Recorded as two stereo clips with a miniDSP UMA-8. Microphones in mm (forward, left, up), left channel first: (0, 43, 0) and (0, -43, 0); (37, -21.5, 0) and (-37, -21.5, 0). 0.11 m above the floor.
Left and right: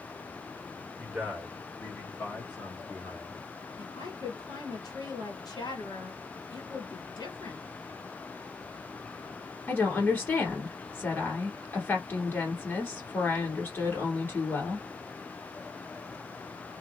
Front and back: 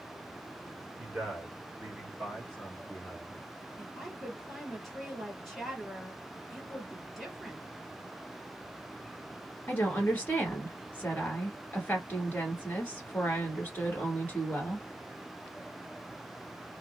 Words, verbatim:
He died, leaving five sons behind. If I could climb a tree like Chatterer, it would be different. I don't understand, said I, affecting denseness, for I understood only too well.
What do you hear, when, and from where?
1.0 s a man speaking: 175° right, 1.7 m; by 3.4 s 90° left, 1.9 m
3.8 s a woman speaking: 90° left, 1.9 m
9.7 s a woman speaking: 45° left, 1.7 m